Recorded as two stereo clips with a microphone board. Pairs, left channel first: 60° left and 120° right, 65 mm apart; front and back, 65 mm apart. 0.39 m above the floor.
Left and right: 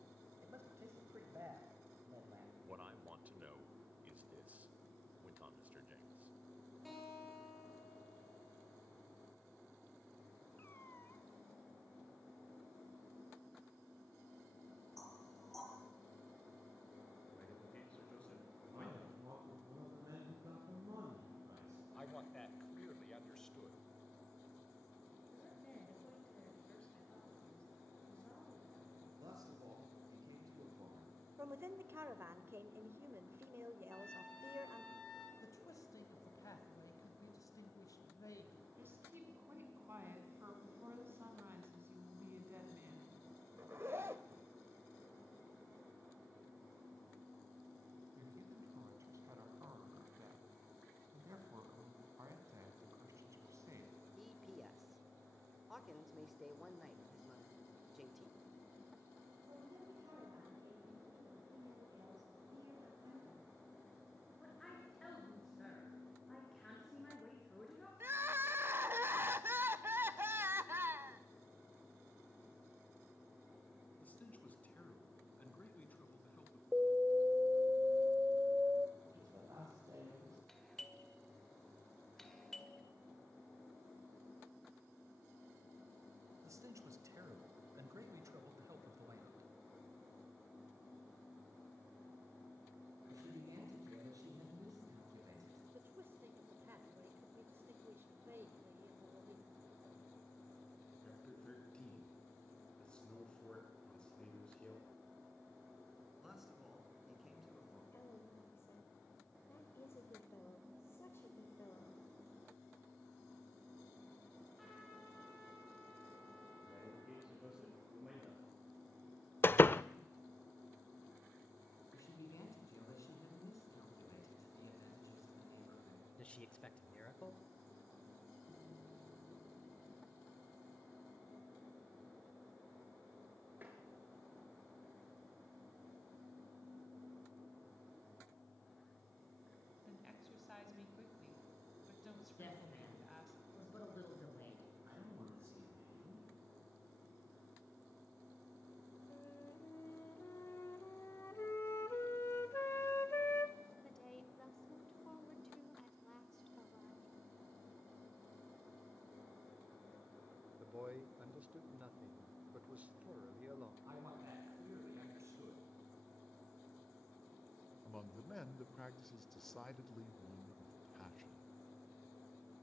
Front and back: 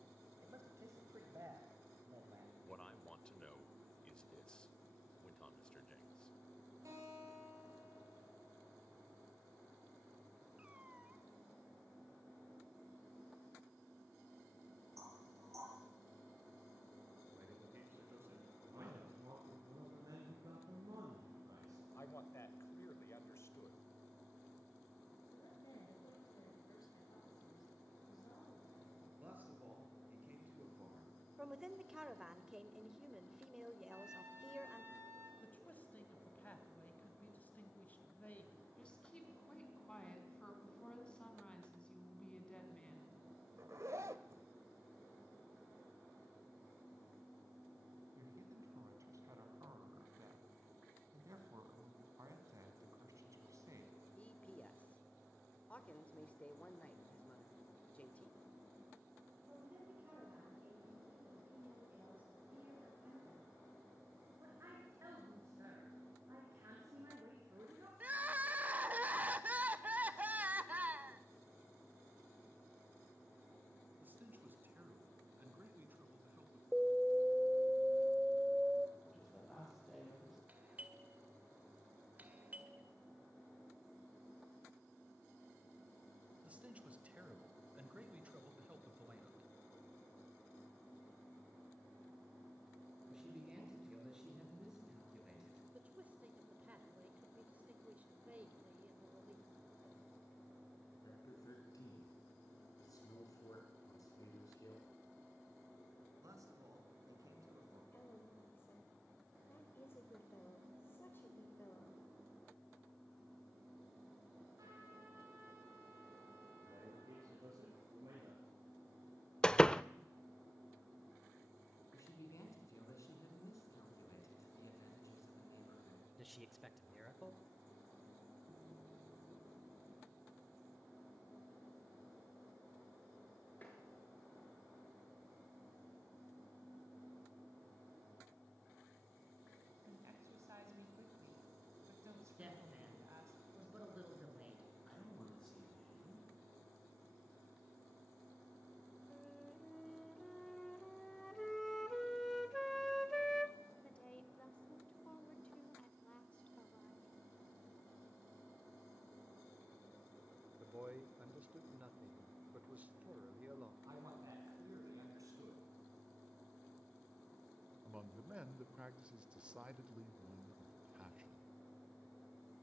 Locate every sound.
0.4 s a man speaking: 155° right, 2.5 m
2.6 s a man speaking: 70° right, 1.1 m
6.8 s a guitar: 150° left, 8 m
10.6 s a cat meowing: 110° left, 1.1 m
15.0 s knocking: 145° left, 8 m
17.3 s a man speaking: 130° left, 6 m
18.7 s a man speaking: 155° right, 4 m
21.9 s a man speaking: 20° right, 2.0 m
25.3 s a woman speaking: 10° right, 7 m
29.2 s a man speaking: 115° right, 6 m
31.4 s a woman speaking: 105° right, 1.6 m
33.9 s a flute: 135° left, 5 m
35.4 s a man speaking: 60° left, 2.5 m
38.8 s a woman speaking: 70° right, 4.5 m
43.6 s a zipper: 155° right, 1.0 m
48.1 s a man speaking: 150° right, 3.5 m
54.2 s a man speaking: 35° right, 1.6 m
59.5 s a woman speaking: 120° right, 8 m
64.4 s a woman speaking: 140° left, 5 m
68.0 s crying: 130° right, 0.9 m
74.0 s a man speaking: 125° left, 3.5 m
76.7 s an alarm: 95° right, 0.6 m
79.0 s a woman speaking: 85° right, 8 m
80.5 s a doorbell: 140° left, 1.9 m
86.4 s a man speaking: 115° right, 2.5 m
93.1 s a man speaking: 100° right, 7.5 m
95.7 s a man speaking: 130° right, 1.7 m
101.0 s a man speaking: 15° right, 4.5 m
106.2 s a man speaking: 155° left, 4.5 m
107.9 s a woman speaking: 35° left, 1.9 m
114.6 s a trumpet: 150° left, 5.5 m
116.6 s a man speaking: 160° left, 6 m
119.4 s a door slam: 65° left, 0.5 m
121.9 s a man speaking: 30° left, 5 m
126.2 s a man speaking: 90° left, 1.2 m
128.5 s a piano: 160° right, 5.5 m
133.6 s tapping: 60° right, 4.5 m
139.8 s a woman speaking: 150° left, 3 m
142.4 s a woman speaking: 110° left, 5.5 m
144.8 s a man speaking: 70° right, 6 m
149.1 s a flute: 85° left, 1.6 m
153.8 s a woman speaking: straight ahead, 1.2 m
160.6 s a man speaking: 150° right, 0.8 m
163.8 s a man speaking: 160° right, 4.5 m
167.8 s a man speaking: 135° left, 0.9 m